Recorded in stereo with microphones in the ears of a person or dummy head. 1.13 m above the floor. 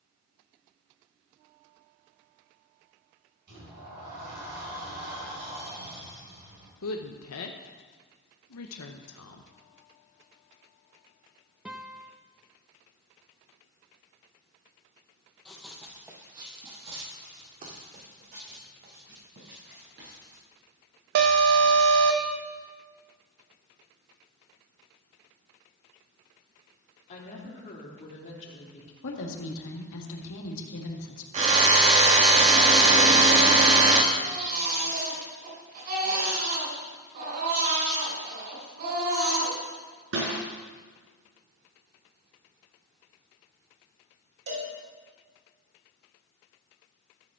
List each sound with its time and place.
3.5 s a sliding door: 55° right (ahead or behind), 5 m
6.8 s a woman speaking: 80° left, 0.8 m
11.7 s a guitar: 5° right (ahead or behind), 0.7 m
15.4 s running footsteps: 5° left (ahead or behind), 2 m; by 20.4 s 65° right (ahead or behind), 7 m
21.1 s an alarm: 60° right (ahead or behind), 0.7 m
27.1 s a woman speaking: 45° left (ahead or behind), 3 m
29.0 s a woman speaking: 75° left (ahead or behind), 1.8 m
31.3 s a drill: 40° right (ahead or behind), 0.9 m
34.1 s a baby crying: 55° right (ahead or behind), 4 m
40.1 s a snare drum: 65° right (ahead or behind), 5.5 m
44.5 s a cowbell: 65° right (ahead or behind), 4 m